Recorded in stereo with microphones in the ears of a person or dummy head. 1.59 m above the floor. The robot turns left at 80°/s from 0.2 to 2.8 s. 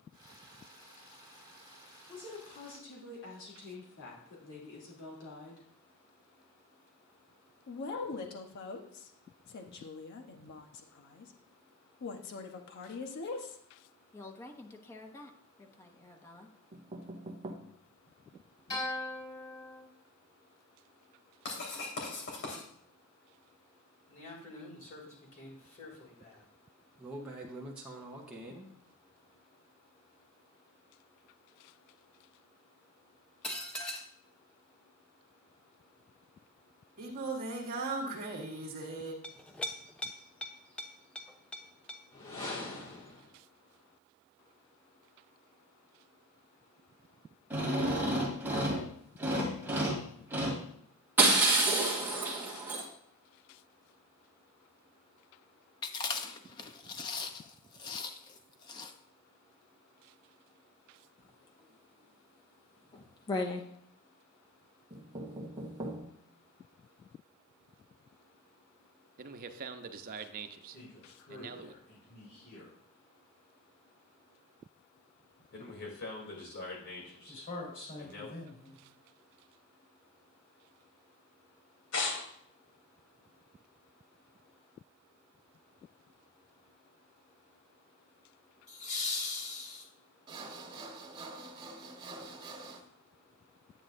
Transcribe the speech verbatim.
Was it a positively ascertained fact that Lady Isabel died? Well, little folks, said Julia in mock surprise, what sort of a party is this? The old dragon took care of that, replied Arabella. In the afternoon, the service became fearfully bad. Low bag limits on all game. People think I'm crazy. Writing. Then we have found the desired natures. And now that we... here. Then we have found the desired natures. His heart sank within him.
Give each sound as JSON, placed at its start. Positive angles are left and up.
{"t": 2.1, "sound": "a woman speaking", "azimuth_deg": 160, "distance_m": 3.0}
{"t": 7.7, "sound": "a woman speaking", "side_deg": 65, "distance_m": 1.1}
{"t": 14.1, "sound": "a woman speaking", "side_deg": 15, "distance_m": 1.2}
{"t": 16.7, "sound": "knocking", "side_deg": -30, "distance_m": 0.8}
{"t": 18.7, "sound": "a guitar", "side_deg": 20, "distance_m": 5.0}
{"t": 21.4, "sound": "writing", "side_deg": 70, "distance_m": 2.5}
{"t": 24.1, "sound": "a man speaking", "side_deg": 50, "distance_m": 2.5}
{"t": 27.0, "sound": "a man speaking", "side_deg": -5, "distance_m": 0.9}
{"t": 33.4, "sound": "dishes clattering", "side_deg": 5, "distance_m": 1.3}
{"t": 37.0, "sound": "singing", "side_deg": -50, "distance_m": 1.4}
{"t": 39.2, "sound": "a clink", "side_deg": 5, "distance_m": 0.6}
{"t": 42.1, "sound": "a whoosh", "side_deg": 35, "distance_m": 3.0}
{"t": 47.5, "sound": "a drill", "side_deg": -10, "distance_m": 2.0}
{"t": 51.2, "sound": "breaking glass", "side_deg": -10, "distance_m": 1.4}
{"t": 55.8, "sound": "chewing", "side_deg": 25, "distance_m": 0.8}
{"t": 61.2, "sound": "writing", "side_deg": 25, "distance_m": 1.0}
{"t": 64.9, "sound": "knocking", "side_deg": -20, "distance_m": 1.1}
{"t": 69.2, "sound": "a man speaking", "side_deg": -50, "distance_m": 0.8}
{"t": 70.7, "sound": "a man speaking", "side_deg": 65, "distance_m": 5.0}
{"t": 75.5, "sound": "a man speaking", "side_deg": 65, "distance_m": 3.0}
{"t": 77.3, "sound": "a man speaking", "side_deg": 50, "distance_m": 4.5}
{"t": 81.9, "sound": "tearing paper", "side_deg": 80, "distance_m": 3.0}
{"t": 88.7, "sound": "laughter", "side_deg": 40, "distance_m": 3.5}
{"t": 90.3, "sound": "sawing", "side_deg": -25, "distance_m": 1.2}